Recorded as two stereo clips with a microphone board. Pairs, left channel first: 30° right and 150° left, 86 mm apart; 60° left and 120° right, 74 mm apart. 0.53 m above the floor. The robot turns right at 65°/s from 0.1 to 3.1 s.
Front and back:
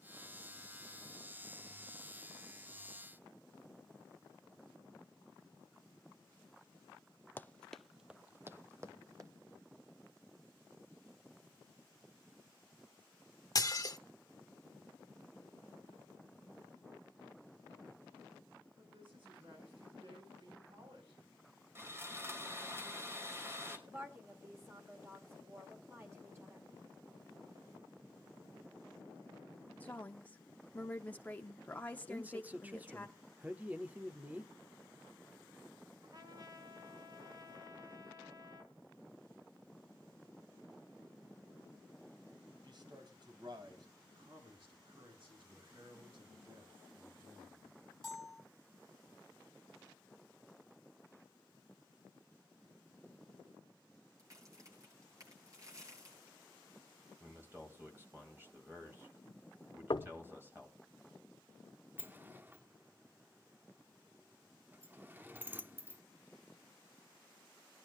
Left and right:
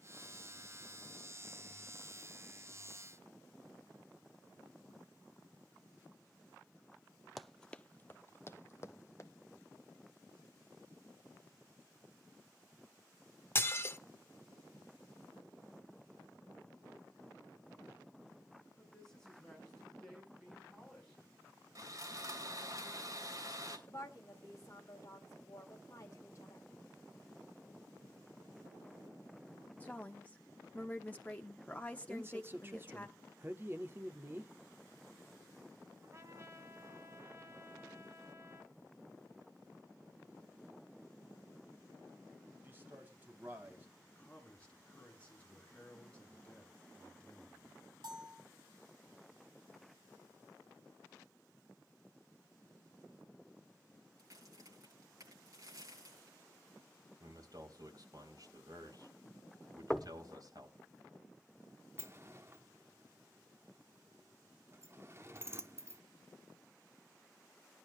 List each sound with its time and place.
7.4 s running footsteps: 30° right, 0.5 m; by 9.3 s 105° left, 1.1 m
13.6 s dishes clattering: 10° left, 0.8 m
18.8 s a man speaking: 145° left, 7 m
21.8 s sawing: 150° right, 3 m
23.9 s a woman speaking: 100° left, 1.7 m
29.8 s a woman speaking: 20° left, 0.8 m
32.1 s a man speaking: 150° right, 1.1 m
36.0 s a trumpet: 170° right, 2.5 m
42.6 s a man speaking: straight behind, 3.5 m
44.0 s a man speaking: 130° left, 5 m
48.0 s a bell: 115° right, 2.5 m
54.2 s a crack: 160° right, 9 m
57.2 s a man speaking: 145° right, 3.5 m
59.9 s knocking: 25° right, 0.7 m
62.0 s a sliding door: 155° right, 0.7 m